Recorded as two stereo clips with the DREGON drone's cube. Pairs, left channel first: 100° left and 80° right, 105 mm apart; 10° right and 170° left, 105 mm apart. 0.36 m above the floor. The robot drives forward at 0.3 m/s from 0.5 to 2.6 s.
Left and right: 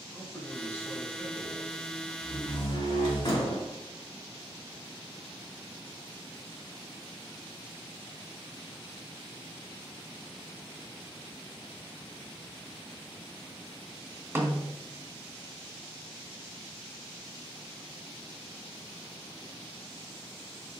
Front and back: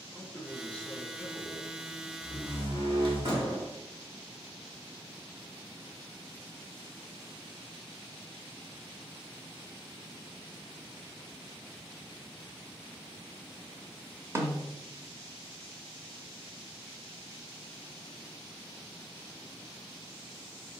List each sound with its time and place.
0.1 s a man speaking: 55° left, 1.0 m; by 1.7 s 95° left, 0.9 m
2.2 s a door slam: 140° left, 1.1 m
14.3 s a snare drum: 135° right, 0.6 m